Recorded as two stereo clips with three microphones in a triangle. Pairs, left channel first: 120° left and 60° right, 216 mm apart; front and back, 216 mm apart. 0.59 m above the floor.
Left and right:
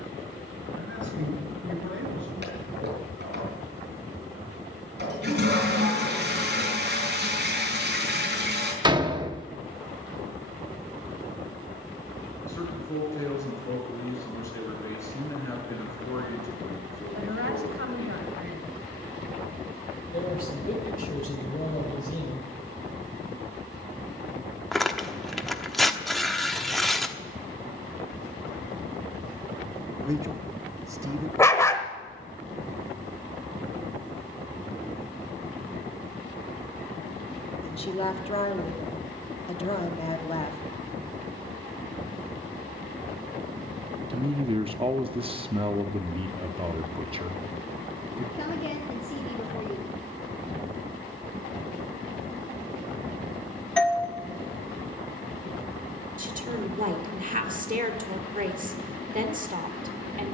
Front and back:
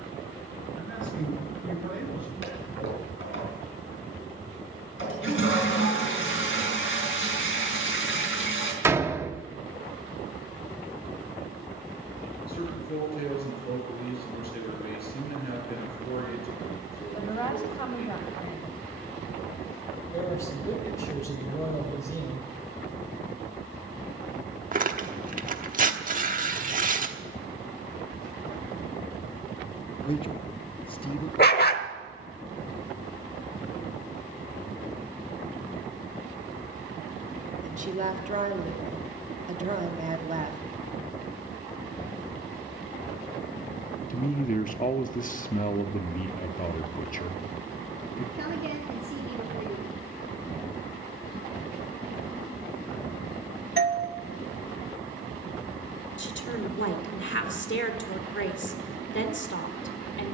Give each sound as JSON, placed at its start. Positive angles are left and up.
{"t": 0.8, "sound": "a man speaking", "azimuth_deg": -25, "distance_m": 7.5}
{"t": 2.4, "sound": "a toilet flushing", "azimuth_deg": -25, "distance_m": 4.0}
{"t": 8.8, "sound": "a door slam", "azimuth_deg": -115, "distance_m": 0.8}
{"t": 12.5, "sound": "a man speaking", "azimuth_deg": 45, "distance_m": 7.0}
{"t": 17.1, "sound": "a woman speaking", "azimuth_deg": -65, "distance_m": 2.5}
{"t": 20.1, "sound": "a man speaking", "azimuth_deg": 75, "distance_m": 3.0}
{"t": 24.7, "sound": "tearing paper", "azimuth_deg": -150, "distance_m": 1.1}
{"t": 30.1, "sound": "a man speaking", "azimuth_deg": -5, "distance_m": 0.6}
{"t": 31.4, "sound": "a dog barking", "azimuth_deg": 45, "distance_m": 1.0}
{"t": 37.6, "sound": "a woman speaking", "azimuth_deg": 165, "distance_m": 1.2}
{"t": 44.1, "sound": "a man speaking", "azimuth_deg": -15, "distance_m": 0.8}
{"t": 48.3, "sound": "a woman speaking", "azimuth_deg": 175, "distance_m": 1.5}
{"t": 53.8, "sound": "a doorbell", "azimuth_deg": -155, "distance_m": 1.5}
{"t": 56.2, "sound": "a woman speaking", "azimuth_deg": -15, "distance_m": 1.5}